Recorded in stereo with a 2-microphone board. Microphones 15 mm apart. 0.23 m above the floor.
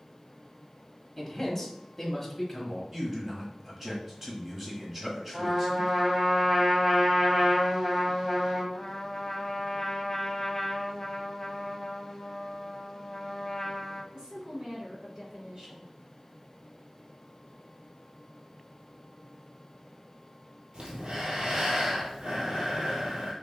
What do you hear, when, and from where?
1.2 s a man speaking: 10° left (ahead or behind), 1.1 m
2.9 s a man speaking: 20° right (ahead or behind), 1.3 m
5.3 s a trumpet: 25° right (ahead or behind), 1.1 m
8.7 s a trumpet: 20° left (ahead or behind), 0.6 m
14.1 s a woman speaking: 60° right (ahead or behind), 1.8 m
20.7 s breathing: 80° right, 1.6 m